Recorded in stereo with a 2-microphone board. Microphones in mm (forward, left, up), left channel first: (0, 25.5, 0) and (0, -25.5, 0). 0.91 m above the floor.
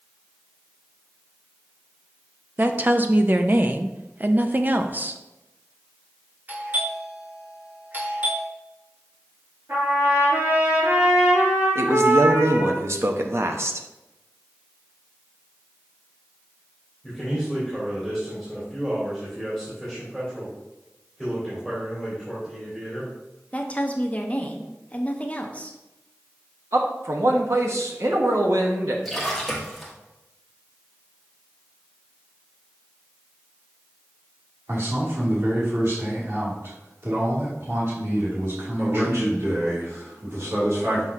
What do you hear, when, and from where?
2.6 s a woman speaking: 35° right (ahead or behind), 0.5 m
6.5 s a doorbell: 40° right (ahead or behind), 1.9 m
9.7 s a trumpet: 65° right (ahead or behind), 3 m
11.8 s a man speaking: 60° right (ahead or behind), 0.7 m
17.0 s a man speaking: 10° right (ahead or behind), 3 m
23.5 s a woman speaking: 30° left (ahead or behind), 0.8 m
26.7 s a man speaking: 65° right (ahead or behind), 1.1 m
29.1 s a splash: centre (ahead or behind), 1.5 m
34.7 s a man speaking: 55° right (ahead or behind), 2.5 m
38.8 s a man speaking: 75° right (ahead or behind), 2.5 m